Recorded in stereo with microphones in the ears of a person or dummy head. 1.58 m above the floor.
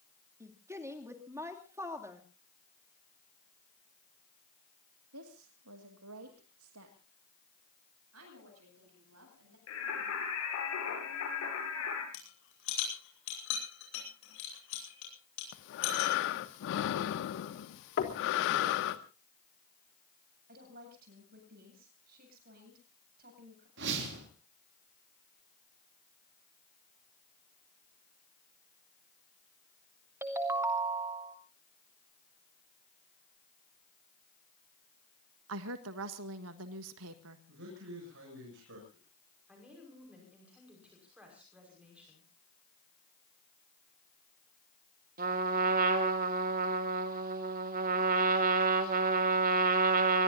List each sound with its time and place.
0.4 s a woman speaking: 10° right (ahead or behind), 2.5 m
5.1 s a woman speaking: 80° right, 2 m
8.1 s a woman speaking: 75° right (ahead or behind), 9.5 m
9.7 s singing: 85° left, 10 m
12.1 s a rattle: 70° left (ahead or behind), 9 m
15.5 s breathing: 60° left (ahead or behind), 1.6 m
18.0 s knocking: 65° left (ahead or behind), 3.5 m
20.5 s a woman speaking: 45° right (ahead or behind), 8.5 m
23.8 s a whoosh: 55° right (ahead or behind), 2.5 m
30.2 s a ringtone: 25° right (ahead or behind), 1.7 m
35.5 s a woman speaking: 75° right (ahead or behind), 1.4 m
37.5 s a man speaking: 75° right (ahead or behind), 7.5 m
39.5 s a woman speaking: 15° right (ahead or behind), 5.5 m
45.2 s a trumpet: 40° right (ahead or behind), 1.5 m